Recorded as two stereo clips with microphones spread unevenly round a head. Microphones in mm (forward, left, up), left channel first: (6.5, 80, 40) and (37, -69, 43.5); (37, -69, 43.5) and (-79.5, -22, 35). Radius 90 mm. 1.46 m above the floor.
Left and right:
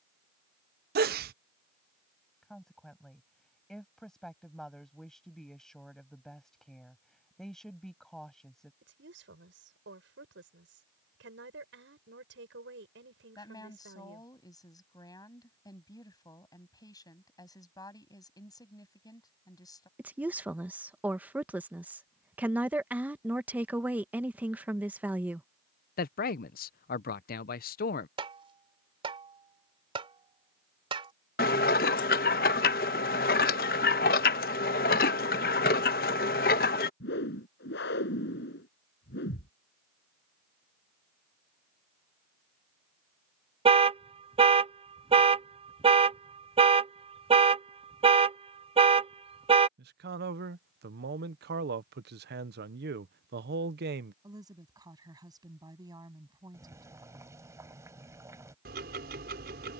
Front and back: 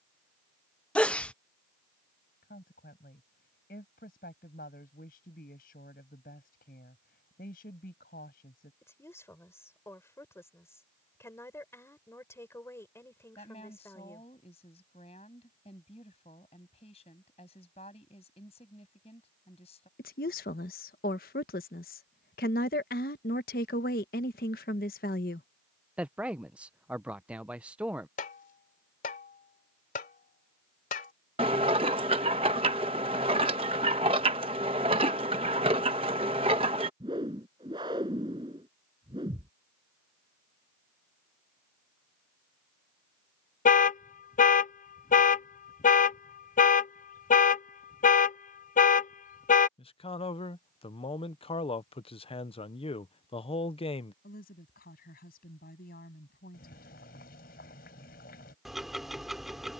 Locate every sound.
0.9 s a sneeze: 105° right
2.4 s a woman speaking: 15° left
8.8 s a woman speaking: 90° right
13.3 s a woman speaking: 35° left
20.0 s a woman speaking: straight ahead
26.0 s a man speaking: 75° left
28.2 s tapping: 25° right
31.4 s dishes clattering: 105° left
37.0 s a whoosh: 90° left
43.6 s an alarm: 25° right
49.8 s a man speaking: 65° right
54.2 s a woman speaking: 15° right
56.5 s boiling: 5° right
58.6 s ticking: 110° right